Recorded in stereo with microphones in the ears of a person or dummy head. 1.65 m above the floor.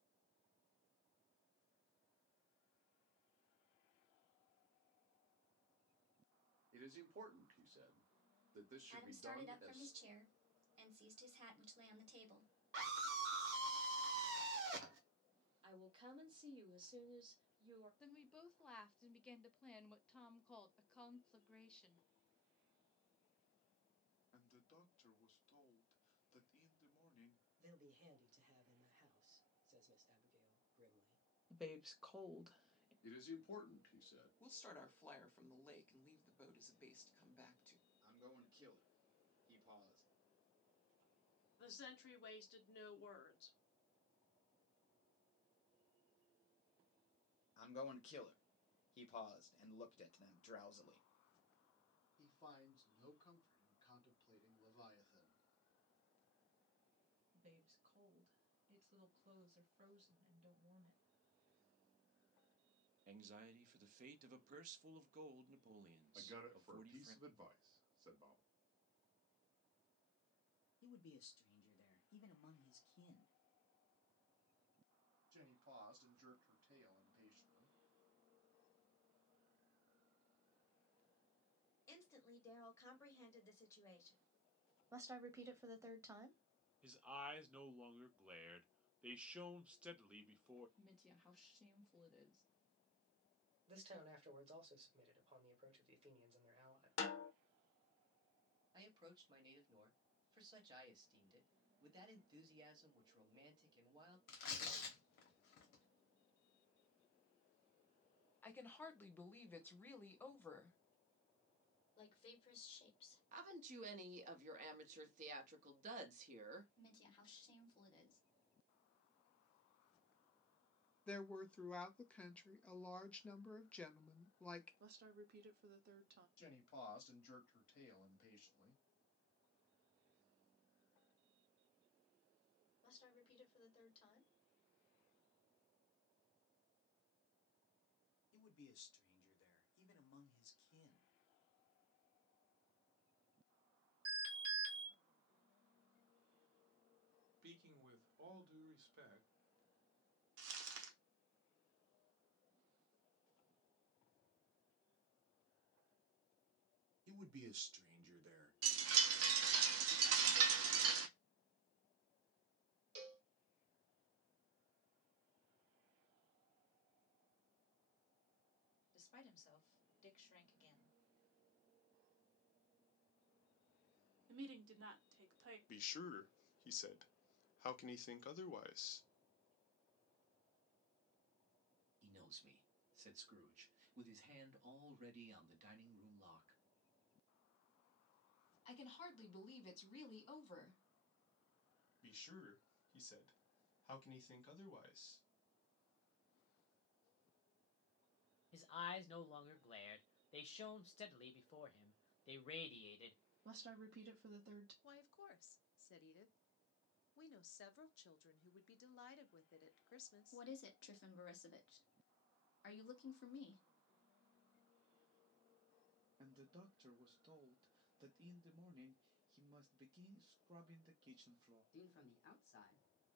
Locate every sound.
6.7 s a man speaking: 45° right (ahead or behind), 0.7 m
8.9 s a woman speaking: 40° right (ahead or behind), 1.3 m
12.7 s a scream: 60° right (ahead or behind), 0.9 m
15.6 s a woman speaking: 30° right (ahead or behind), 1.0 m
18.0 s a woman speaking: 5° left (ahead or behind), 0.5 m
24.3 s a man speaking: 45° left (ahead or behind), 1.0 m
27.6 s a man speaking: 45° right (ahead or behind), 1.2 m
31.5 s a woman speaking: centre (ahead or behind), 0.6 m
33.0 s a man speaking: 55° left (ahead or behind), 0.9 m
34.4 s a woman speaking: 10° left (ahead or behind), 0.8 m
38.0 s a man speaking: 25° right (ahead or behind), 1.0 m
41.6 s a woman speaking: 65° left (ahead or behind), 0.9 m
47.6 s a man speaking: 40° left (ahead or behind), 0.5 m
52.2 s a man speaking: 30° left (ahead or behind), 1.4 m
57.3 s a woman speaking: 45° right (ahead or behind), 1.5 m
63.1 s a man speaking: 50° right (ahead or behind), 0.5 m
66.2 s a man speaking: 20° right (ahead or behind), 0.7 m
70.8 s a man speaking: 75° left (ahead or behind), 0.6 m
75.3 s a man speaking: 40° right (ahead or behind), 0.8 m
81.9 s a woman speaking: 20° left (ahead or behind), 1.1 m
84.9 s a woman speaking: 15° right (ahead or behind), 0.5 m
86.8 s a man speaking: 5° right (ahead or behind), 0.5 m
90.8 s a woman speaking: centre (ahead or behind), 0.7 m
93.7 s a man speaking: 40° right (ahead or behind), 1.3 m
97.0 s a snare drum: 85° left, 1.0 m
98.7 s a man speaking: 20° right (ahead or behind), 1.1 m
104.3 s tearing paper: 60° left (ahead or behind), 0.9 m
108.4 s a woman speaking: 10° left (ahead or behind), 0.5 m
112.0 s a woman speaking: 35° left (ahead or behind), 1.3 m
113.3 s a woman speaking: 45° right (ahead or behind), 0.8 m
116.8 s a woman speaking: 30° left (ahead or behind), 1.4 m
121.1 s a woman speaking: 5° left (ahead or behind), 0.5 m
124.8 s a woman speaking: 60° right (ahead or behind), 0.5 m
126.4 s a man speaking: 50° left (ahead or behind), 1.2 m
132.8 s a woman speaking: 35° left (ahead or behind), 1.4 m
138.3 s a man speaking: 70° left (ahead or behind), 0.9 m
144.1 s an alarm: 45° right (ahead or behind), 1.5 m
147.4 s a man speaking: 60° right (ahead or behind), 0.9 m
150.4 s crumpling: 70° right (ahead or behind), 0.7 m
157.1 s a man speaking: 70° right (ahead or behind), 0.8 m
158.6 s a chime: 85° right, 0.5 m
162.9 s a cowbell: 40° right (ahead or behind), 1.4 m
168.9 s a woman speaking: 45° left (ahead or behind), 1.2 m
174.3 s a woman speaking: 80° right, 0.8 m
175.7 s a man speaking: 50° left (ahead or behind), 0.5 m
182.0 s a man speaking: 45° right (ahead or behind), 0.8 m
188.7 s a woman speaking: 40° left (ahead or behind), 1.6 m
192.0 s a man speaking: 40° left (ahead or behind), 1.6 m
198.5 s a man speaking: 35° left (ahead or behind), 0.6 m
203.4 s a woman speaking: 60° right (ahead or behind), 0.6 m
204.8 s a woman speaking: 70° left (ahead or behind), 0.6 m
210.3 s a woman speaking: 65° left (ahead or behind), 0.7 m
216.2 s a man speaking: 25° right (ahead or behind), 0.5 m
221.7 s a man speaking: 65° left (ahead or behind), 1.2 m